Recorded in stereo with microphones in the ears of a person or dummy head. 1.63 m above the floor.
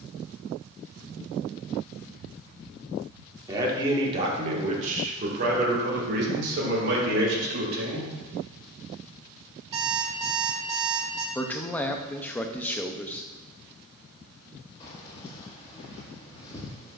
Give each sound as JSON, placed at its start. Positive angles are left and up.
{"t": 3.5, "sound": "a man speaking", "side_deg": -20, "distance_m": 1.6}
{"t": 9.7, "sound": "an alarm clock", "side_deg": -25, "distance_m": 2.5}
{"t": 11.3, "sound": "a man speaking", "side_deg": 10, "distance_m": 0.6}
{"t": 14.8, "sound": "keys jangling", "side_deg": 20, "distance_m": 2.0}